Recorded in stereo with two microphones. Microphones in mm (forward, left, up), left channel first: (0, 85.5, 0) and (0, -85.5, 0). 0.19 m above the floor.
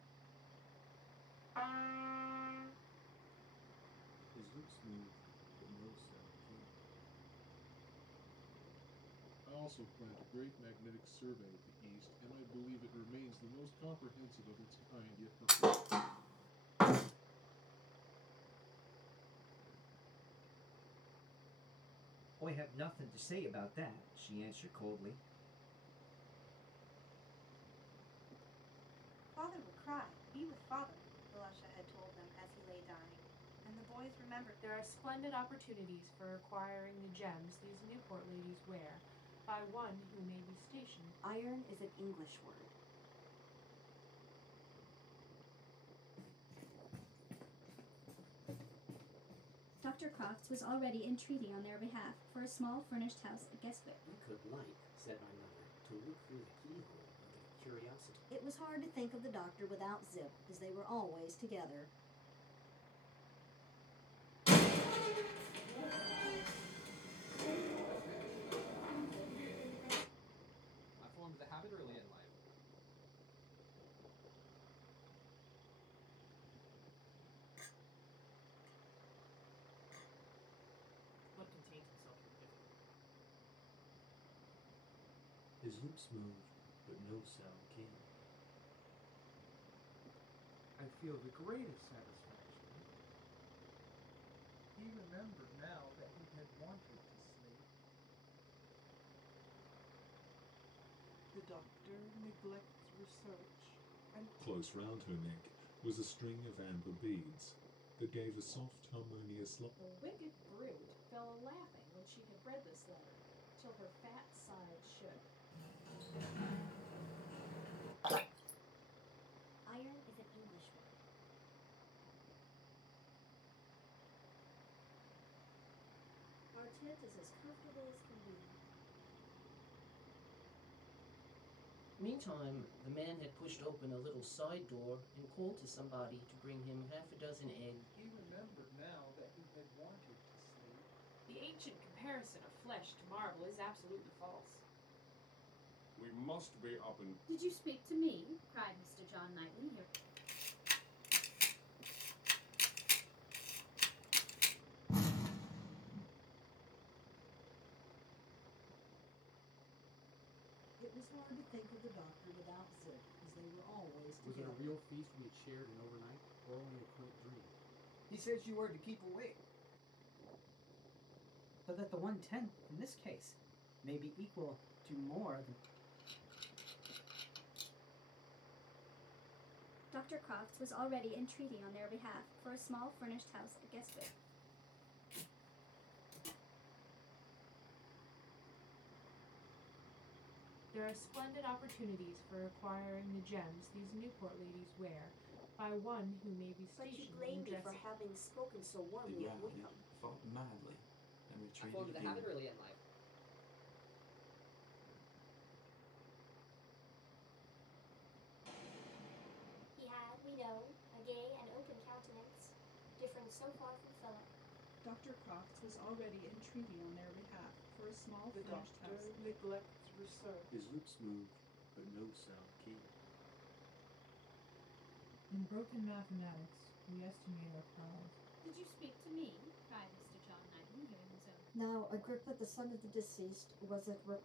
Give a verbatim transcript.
His looks smooth, but no sound keen. I also climbed a great magnetic survey of the East, and I believe it remains the most comprehensive of its kind yet performed. I have nothing to say about that, she answered coldly. Father would cry. Be with Father, Elisha had told them as he lay dying, and the boys remembered. There are splendid opportunities for acquiring the gems these Newport ladies wear by one who may be stationed. Iron is an English word. Doctor Crofts was already entreating on their behalf for a small furnished house at Guestwick. I could like, said my mother, to look through the keyhole out of curiosity. It was hard to think of the doctor without Zip, as they were always together. I formed the habit early in life. What contains himself in the His lips moved, but no sound came. I feel the greatest satisfaction. He remembered now that he had wanted to sleep. The doctor neglects research and... Close round her neck was a string of amber beads that gave a soft, harmonious look. The wicked brute fell a-laughing when she had read this letter, till her fat sides shook. Iron is an English word. Our tent is as comfortable as can be. Meantime, the man had pushed open a little side door and called to somebody to bring him half a dozen eggs. He remembered now that he had wanted to sleep. The ancient comparison of flesh to marble is absolutely false. We must be up and... Did you speak to me? Cried Mister John Knightley here. It was hard to think of the doctor without Zip, as they were always together. Was it a real feast we had shared an overnight, or only a quaint dream? He says you were to keep awake, but that the one-tenth in this case may be equal to more than... Doctor Crofts was already entreating on their behalf for a small furnished house at Guestwick. There are splendid opportunities for acquiring the gems these Newport ladies wear by one who may be stationed. But you blame me for having spoken so warmly of Wickham. Fought madly and retreated. I formed the habit early in life. He had, we know, a gay and open countenance, differing so far from Philip. Doctor Crofts was already entreating on their behalf for a small the furnished house. The doctor neglects research. His lips moved, but no sound came. In broken mathematics, we estimate our powers. Did you speak to me? Cried Mister John Knightley, hearing his own. Now, Agrippa, the son of the deceased, was at work.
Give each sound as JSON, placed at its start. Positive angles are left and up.
{"t": 1.6, "sound": "a trumpet", "side_deg": -10, "distance_m": 1.9}
{"t": 4.3, "sound": "a man speaking", "side_deg": 40, "distance_m": 3.0}
{"t": 9.4, "sound": "a man speaking", "side_deg": 45, "distance_m": 2.5}
{"t": 15.5, "sound": "a thud", "side_deg": -5, "distance_m": 0.6}
{"t": 22.4, "sound": "a man speaking", "side_deg": -10, "distance_m": 2.5}
{"t": 29.4, "sound": "a woman speaking", "side_deg": -5, "distance_m": 1.4}
{"t": 34.6, "sound": "a woman speaking", "side_deg": 10, "distance_m": 1.4}
{"t": 41.2, "sound": "a woman speaking", "side_deg": -20, "distance_m": 1.3}
{"t": 46.2, "sound": "running footsteps", "side_deg": -55, "distance_m": 0.9}
{"t": 49.8, "sound": "a woman speaking", "side_deg": 30, "distance_m": 2.0}
{"t": 54.0, "sound": "a man speaking", "side_deg": 40, "distance_m": 2.5}
{"t": 58.3, "sound": "a woman speaking", "side_deg": 0, "distance_m": 1.1}
{"t": 64.5, "sound": "a door slam", "side_deg": 35, "distance_m": 1.4}
{"t": 71.0, "sound": "a man speaking", "side_deg": 20, "distance_m": 1.3}
{"t": 77.6, "sound": "a clink", "side_deg": -15, "distance_m": 2.5}
{"t": 81.4, "sound": "a man speaking", "side_deg": 10, "distance_m": 2.0}
{"t": 85.6, "sound": "a man speaking", "side_deg": 50, "distance_m": 2.0}
{"t": 90.8, "sound": "a man speaking", "side_deg": -15, "distance_m": 1.4}
{"t": 94.8, "sound": "a woman speaking", "side_deg": -15, "distance_m": 2.5}
{"t": 101.3, "sound": "a woman speaking", "side_deg": 0, "distance_m": 1.2}
{"t": 104.4, "sound": "a man speaking", "side_deg": 50, "distance_m": 1.9}
{"t": 109.8, "sound": "a woman speaking", "side_deg": -25, "distance_m": 1.3}
{"t": 115.5, "sound": "a sliding door", "side_deg": 60, "distance_m": 1.0}
{"t": 118.0, "sound": "dripping", "side_deg": -35, "distance_m": 1.5}
{"t": 119.7, "sound": "a woman speaking", "side_deg": 40, "distance_m": 1.7}
{"t": 126.5, "sound": "a woman speaking", "side_deg": 45, "distance_m": 2.0}
{"t": 132.0, "sound": "a woman speaking", "side_deg": 10, "distance_m": 2.5}
{"t": 138.0, "sound": "a woman speaking", "side_deg": 50, "distance_m": 2.0}
{"t": 141.3, "sound": "a woman speaking", "side_deg": -10, "distance_m": 1.5}
{"t": 146.0, "sound": "a man speaking", "side_deg": 40, "distance_m": 1.6}
{"t": 147.3, "sound": "a woman speaking", "side_deg": -20, "distance_m": 2.5}
{"t": 149.9, "sound": "a camera shutter", "side_deg": 60, "distance_m": 0.6}
{"t": 154.9, "sound": "an explosion", "side_deg": 20, "distance_m": 0.6}
{"t": 160.8, "sound": "a woman speaking", "side_deg": 45, "distance_m": 1.4}
{"t": 164.2, "sound": "a man speaking", "side_deg": -25, "distance_m": 1.5}
{"t": 168.1, "sound": "a man speaking", "side_deg": 25, "distance_m": 1.0}
{"t": 171.7, "sound": "a man speaking", "side_deg": 0, "distance_m": 1.2}
{"t": 175.6, "sound": "breathing", "side_deg": 30, "distance_m": 0.7}
{"t": 179.9, "sound": "a woman speaking", "side_deg": -10, "distance_m": 1.5}
{"t": 183.9, "sound": "tearing paper", "side_deg": 40, "distance_m": 2.5}
{"t": 190.7, "sound": "a woman speaking", "side_deg": -15, "distance_m": 1.9}
{"t": 196.8, "sound": "a woman speaking", "side_deg": 5, "distance_m": 2.5}
{"t": 199.1, "sound": "a man speaking", "side_deg": 40, "distance_m": 2.0}
{"t": 201.6, "sound": "a man speaking", "side_deg": 50, "distance_m": 1.8}
{"t": 208.4, "sound": "an explosion", "side_deg": 35, "distance_m": 1.6}
{"t": 209.8, "sound": "a woman speaking", "side_deg": 35, "distance_m": 2.0}
{"t": 214.8, "sound": "a woman speaking", "side_deg": 50, "distance_m": 1.4}
{"t": 218.3, "sound": "a woman speaking", "side_deg": -25, "distance_m": 1.6}
{"t": 220.5, "sound": "a man speaking", "side_deg": 30, "distance_m": 2.0}
{"t": 225.3, "sound": "a woman speaking", "side_deg": 40, "distance_m": 2.0}
{"t": 228.4, "sound": "a woman speaking", "side_deg": -45, "distance_m": 1.4}
{"t": 231.5, "sound": "a woman speaking", "side_deg": -30, "distance_m": 1.3}